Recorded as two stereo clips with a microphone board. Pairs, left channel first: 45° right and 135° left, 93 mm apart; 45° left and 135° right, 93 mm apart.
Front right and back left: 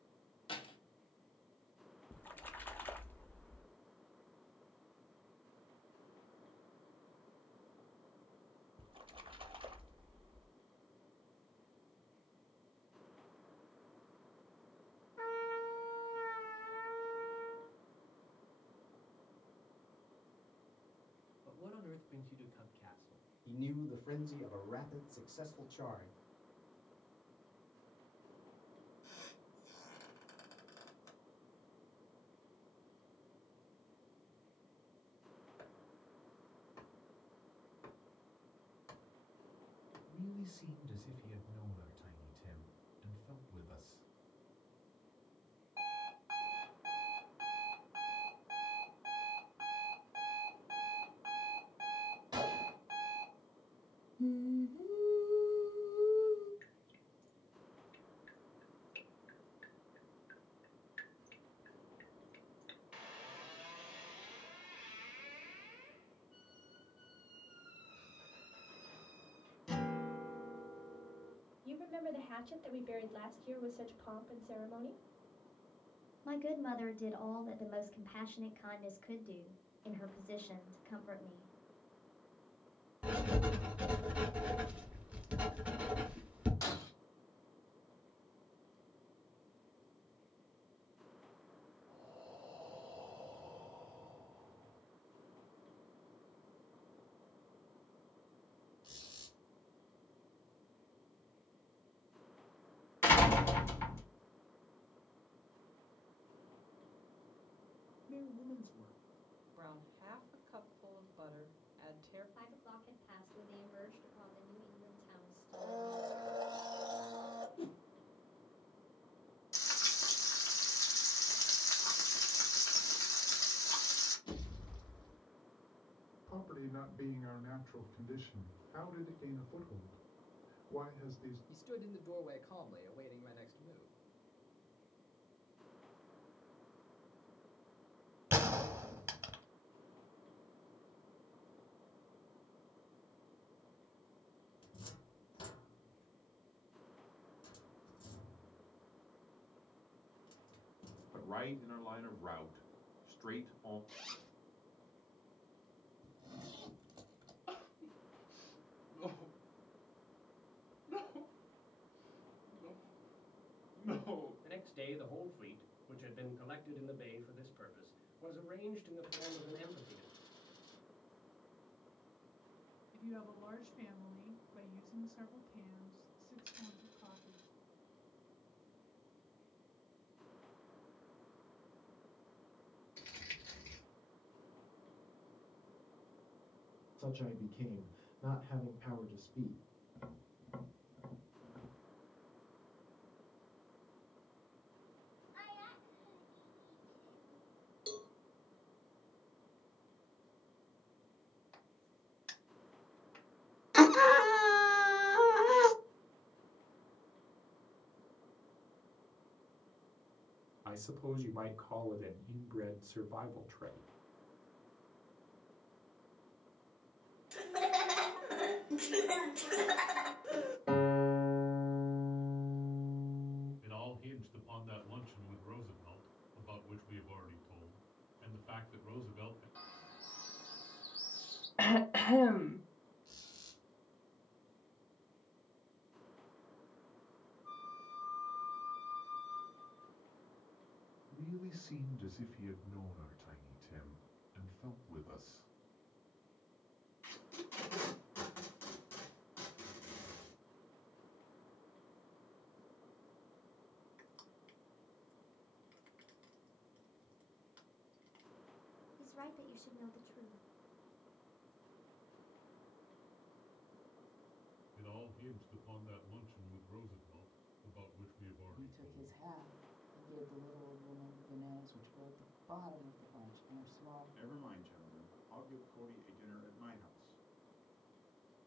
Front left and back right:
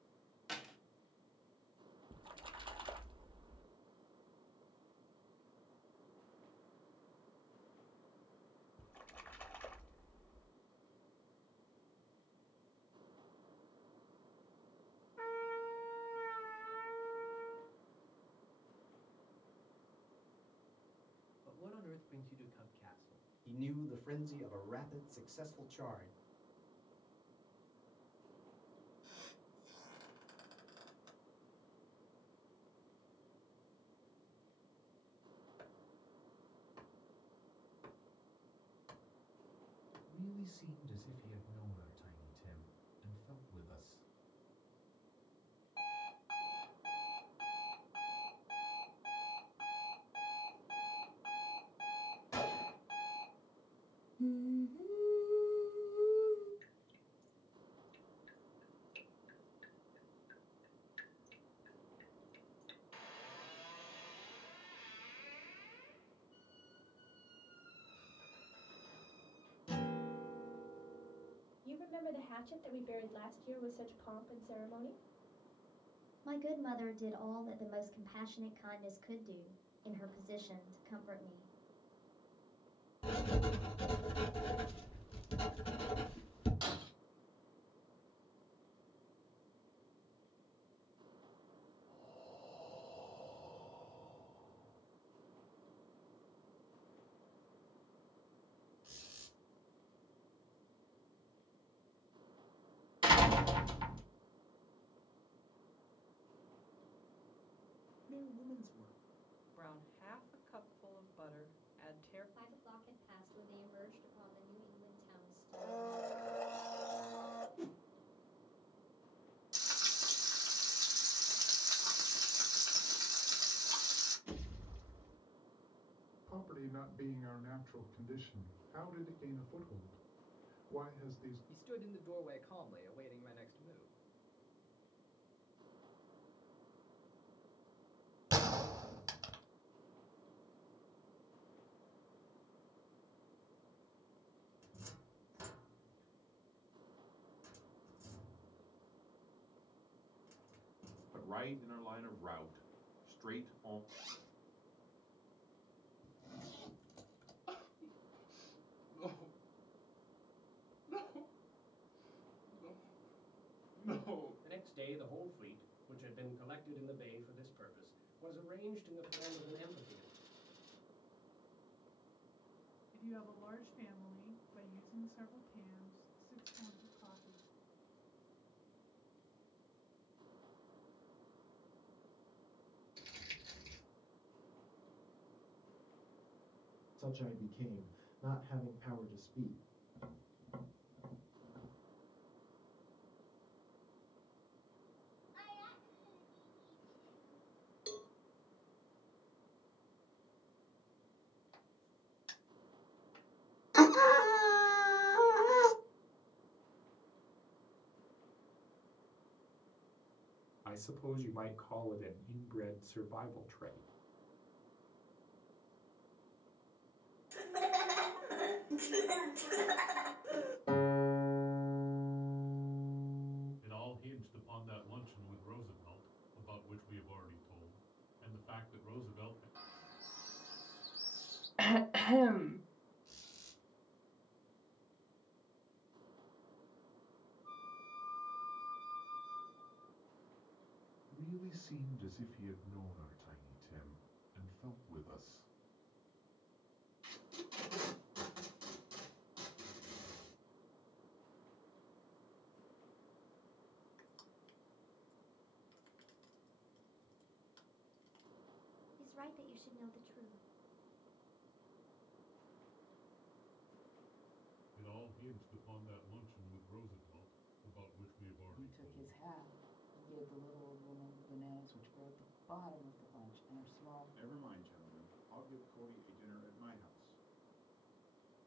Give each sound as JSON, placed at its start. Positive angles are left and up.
{"t": 0.5, "sound": "keys jangling", "azimuth_deg": -45, "distance_m": 0.8}
{"t": 2.1, "sound": "a splash", "azimuth_deg": -115, "distance_m": 0.5}
{"t": 8.8, "sound": "a splash", "azimuth_deg": 115, "distance_m": 0.6}
{"t": 15.2, "sound": "a trumpet", "azimuth_deg": -5, "distance_m": 1.1}
{"t": 21.4, "sound": "a man speaking", "azimuth_deg": -5, "distance_m": 1.1}
{"t": 23.4, "sound": "a man speaking", "azimuth_deg": -50, "distance_m": 1.6}
{"t": 29.0, "sound": "a squeak", "azimuth_deg": -100, "distance_m": 1.5}
{"t": 35.6, "sound": "chopping", "azimuth_deg": -100, "distance_m": 1.8}
{"t": 40.1, "sound": "a man speaking", "azimuth_deg": 30, "distance_m": 2.5}
{"t": 45.8, "sound": "an alarm clock", "azimuth_deg": 75, "distance_m": 1.6}
{"t": 52.3, "sound": "a gunshot", "azimuth_deg": 100, "distance_m": 0.7}
{"t": 54.2, "sound": "singing", "azimuth_deg": -5, "distance_m": 0.9}
{"t": 56.6, "sound": "dripping", "azimuth_deg": 20, "distance_m": 1.6}
{"t": 62.9, "sound": "a squeak", "azimuth_deg": 55, "distance_m": 2.5}
{"t": 69.7, "sound": "a guitar", "azimuth_deg": 40, "distance_m": 1.3}
{"t": 71.6, "sound": "a woman speaking", "azimuth_deg": 50, "distance_m": 2.5}
{"t": 76.2, "sound": "a woman speaking", "azimuth_deg": -110, "distance_m": 0.9}
{"t": 83.0, "sound": "writing", "azimuth_deg": 60, "distance_m": 0.9}
{"t": 86.6, "sound": "breaking glass", "azimuth_deg": -100, "distance_m": 1.8}
{"t": 91.9, "sound": "breathing", "azimuth_deg": 55, "distance_m": 1.6}
{"t": 98.8, "sound": "a squeak", "azimuth_deg": -70, "distance_m": 1.6}
{"t": 103.0, "sound": "a door slam", "azimuth_deg": -105, "distance_m": 1.9}
{"t": 108.1, "sound": "a woman speaking", "azimuth_deg": -100, "distance_m": 0.7}
{"t": 109.6, "sound": "a woman speaking", "azimuth_deg": 105, "distance_m": 0.7}
{"t": 112.3, "sound": "a woman speaking", "azimuth_deg": -115, "distance_m": 1.7}
{"t": 115.5, "sound": "a blender", "azimuth_deg": 105, "distance_m": 0.8}
{"t": 117.6, "sound": "a whoosh", "azimuth_deg": -45, "distance_m": 0.5}
{"t": 119.5, "sound": "frying", "azimuth_deg": -95, "distance_m": 0.9}
{"t": 124.3, "sound": "a pop", "azimuth_deg": -70, "distance_m": 1.2}
{"t": 126.3, "sound": "a man speaking", "azimuth_deg": -90, "distance_m": 2.5}
{"t": 131.5, "sound": "a man speaking", "azimuth_deg": -15, "distance_m": 0.8}
{"t": 138.3, "sound": "a gunshot", "azimuth_deg": -170, "distance_m": 0.7}
{"t": 144.6, "sound": "a cupboard door", "azimuth_deg": -75, "distance_m": 1.1}
{"t": 151.1, "sound": "a man speaking", "azimuth_deg": -95, "distance_m": 1.3}
{"t": 153.9, "sound": "a zipper", "azimuth_deg": -125, "distance_m": 0.7}
{"t": 156.0, "sound": "a zipper", "azimuth_deg": 95, "distance_m": 0.9}
{"t": 157.5, "sound": "crying", "azimuth_deg": 15, "distance_m": 1.4}
{"t": 164.4, "sound": "a man speaking", "azimuth_deg": -120, "distance_m": 2.0}
{"t": 169.0, "sound": "a dropped coin", "azimuth_deg": -85, "distance_m": 2.0}
{"t": 172.9, "sound": "a woman speaking", "azimuth_deg": 30, "distance_m": 0.9}
{"t": 176.4, "sound": "a dropped coin", "azimuth_deg": -155, "distance_m": 0.7}
{"t": 183.0, "sound": "crumpling", "azimuth_deg": -110, "distance_m": 2.0}
{"t": 187.0, "sound": "a man speaking", "azimuth_deg": -110, "distance_m": 1.6}
{"t": 189.9, "sound": "tapping", "azimuth_deg": -130, "distance_m": 1.0}
{"t": 195.3, "sound": "a child speaking", "azimuth_deg": 20, "distance_m": 1.2}
{"t": 197.9, "sound": "a cowbell", "azimuth_deg": 150, "distance_m": 0.5}
{"t": 201.5, "sound": "a crack", "azimuth_deg": 30, "distance_m": 2.0}
{"t": 203.7, "sound": "a scream", "azimuth_deg": 40, "distance_m": 0.7}
{"t": 210.7, "sound": "a man speaking", "azimuth_deg": 85, "distance_m": 1.6}
{"t": 217.3, "sound": "laughter", "azimuth_deg": -160, "distance_m": 0.7}
{"t": 220.7, "sound": "a guitar", "azimuth_deg": 50, "distance_m": 2.0}
{"t": 223.6, "sound": "a man speaking", "azimuth_deg": 35, "distance_m": 2.5}
{"t": 229.6, "sound": "a bird", "azimuth_deg": -95, "distance_m": 0.9}
{"t": 231.6, "sound": "throat clearing", "azimuth_deg": -65, "distance_m": 0.6}
{"t": 233.1, "sound": "a squeak", "azimuth_deg": -5, "distance_m": 0.9}
{"t": 237.4, "sound": "a flute", "azimuth_deg": 35, "distance_m": 3.0}
{"t": 241.1, "sound": "a man speaking", "azimuth_deg": -130, "distance_m": 1.4}
{"t": 247.0, "sound": "tape being pulled", "azimuth_deg": -110, "distance_m": 2.0}
{"t": 254.0, "sound": "crushing", "azimuth_deg": 60, "distance_m": 1.5}
{"t": 259.0, "sound": "a woman speaking", "azimuth_deg": -75, "distance_m": 0.9}
{"t": 264.8, "sound": "a man speaking", "azimuth_deg": 30, "distance_m": 3.0}
{"t": 268.5, "sound": "a woman speaking", "azimuth_deg": 105, "distance_m": 1.1}
{"t": 274.1, "sound": "a man speaking", "azimuth_deg": -130, "distance_m": 1.9}